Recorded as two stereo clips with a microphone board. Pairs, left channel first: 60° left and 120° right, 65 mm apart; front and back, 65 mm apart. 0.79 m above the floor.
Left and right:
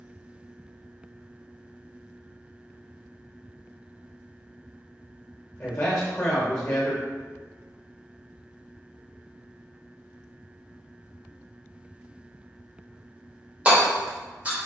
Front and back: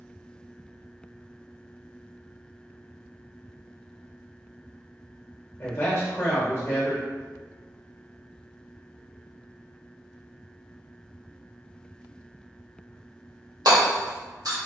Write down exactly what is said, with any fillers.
A vast crowd was gathered.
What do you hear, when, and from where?
5.6 s a man speaking: 10° left, 1.1 m
13.7 s hammering: 170° left, 1.3 m